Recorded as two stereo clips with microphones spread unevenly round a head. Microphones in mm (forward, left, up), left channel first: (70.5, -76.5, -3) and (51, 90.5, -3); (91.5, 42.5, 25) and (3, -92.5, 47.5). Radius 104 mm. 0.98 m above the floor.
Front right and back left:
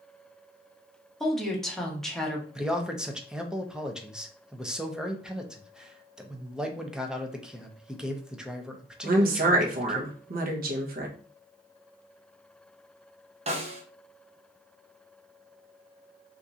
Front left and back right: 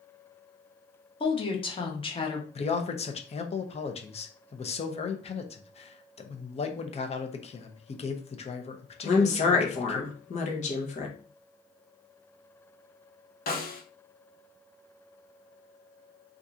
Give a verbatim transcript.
Hold your tongue, Chatter. But he offered such ample apologies and was so very penitent that when Lightwood got out of the cab, he gave the driver a particular... I'm sorry for him, muttered Jimfred.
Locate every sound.
1.2 s a woman speaking: 5° left, 1.2 m
2.5 s a man speaking: 10° left, 0.8 m
9.0 s a woman speaking: 85° left, 0.9 m
13.5 s a snare drum: 50° left, 1.0 m